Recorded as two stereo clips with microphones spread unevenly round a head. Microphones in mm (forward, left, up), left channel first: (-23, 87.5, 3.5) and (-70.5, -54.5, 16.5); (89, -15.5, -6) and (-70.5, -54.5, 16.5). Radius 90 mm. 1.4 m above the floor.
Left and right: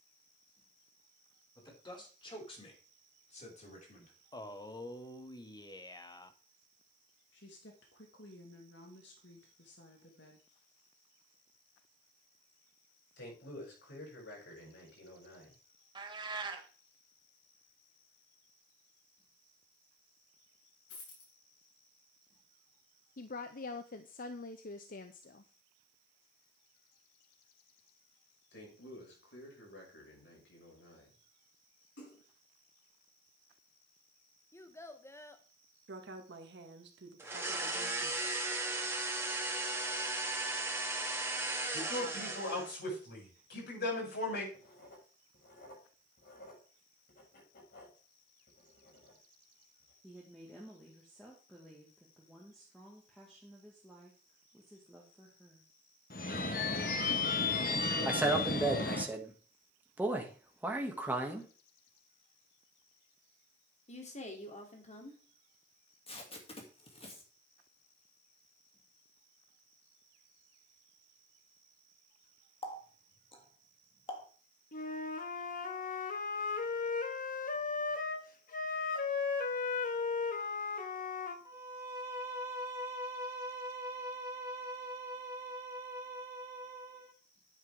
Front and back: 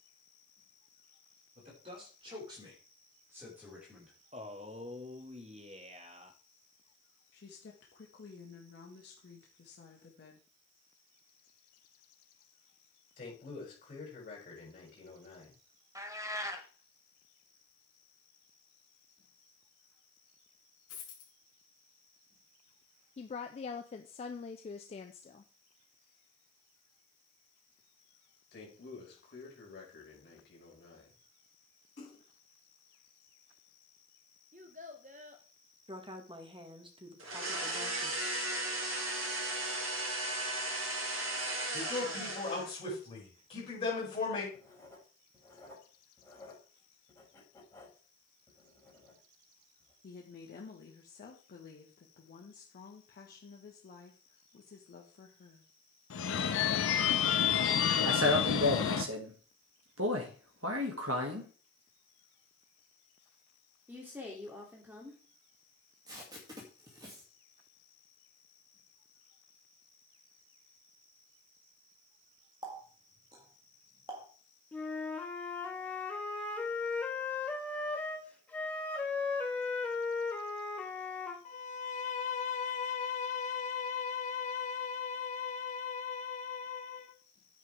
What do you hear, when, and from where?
1.6 s a man speaking: 135° left, 6 m; by 4.2 s 105° left, 5 m
4.3 s a man speaking: 135° left, 1.4 m
7.3 s a woman speaking: 50° left, 1.8 m
13.2 s a man speaking: 65° left, 7.5 m
15.9 s a cat meowing: 125° right, 1.3 m
20.9 s a dropped coin: 35° left, 5 m
23.2 s a woman speaking: 60° left, 0.7 m
28.5 s a man speaking: 55° left, 6 m
32.0 s a splash: 70° left, 7.5 m
34.5 s a child speaking: 145° left, 0.9 m
35.9 s a woman speaking: 105° right, 1.9 m
37.2 s a blender: 175° left, 3 m
41.7 s a man speaking: 80° left, 7.5 m
44.5 s writing: 90° left, 7 m
50.0 s a woman speaking: 15° right, 1.8 m
56.1 s a phone ringing: 25° left, 1.2 m
58.0 s a man speaking: 170° left, 2 m
63.9 s a woman speaking: 115° left, 3 m
66.1 s tape being pulled: 120° left, 2.5 m
72.6 s a running tap: 125° left, 1.8 m
74.7 s a flute: 100° left, 1.3 m
81.5 s a violin: 35° right, 1.2 m